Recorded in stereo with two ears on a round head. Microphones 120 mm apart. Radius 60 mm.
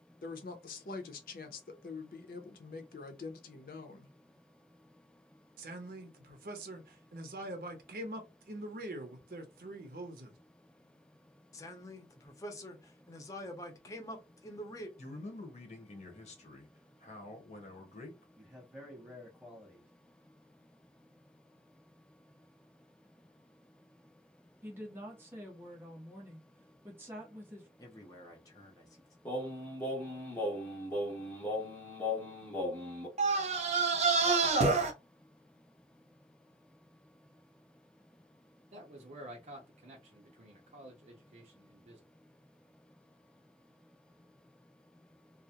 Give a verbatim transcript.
There was not the slightest chance that they would be able to make their identity known. Stanley, the professor, and his Zayabite came up in the rear with their three hoses. Stanley, the professor, and his Zayabite came up in the rear. You remember reading in your history how, when our great... You have very rare qualities. He did not say a word all morning, but sat with his... Everywhere I turned, I see... Boom, boom, boom, boom, boom, boom, boom. Ah! That was where I caught the connection between a college education and business.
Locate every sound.
0.2 s a woman speaking: 70° left (ahead or behind), 0.6 m
5.6 s a man speaking: 70° right (ahead or behind), 0.6 m
11.5 s a man speaking: 25° left (ahead or behind), 0.6 m
15.0 s a man speaking: 50° left (ahead or behind), 0.7 m
18.4 s a man speaking: 5° right (ahead or behind), 1.1 m
24.6 s a woman speaking: 15° right (ahead or behind), 1.0 m
27.8 s a man speaking: 25° left (ahead or behind), 0.6 m
29.2 s singing: 15° left (ahead or behind), 0.8 m
33.2 s a scream: 50° right (ahead or behind), 0.7 m
38.7 s a man speaking: 50° right (ahead or behind), 0.6 m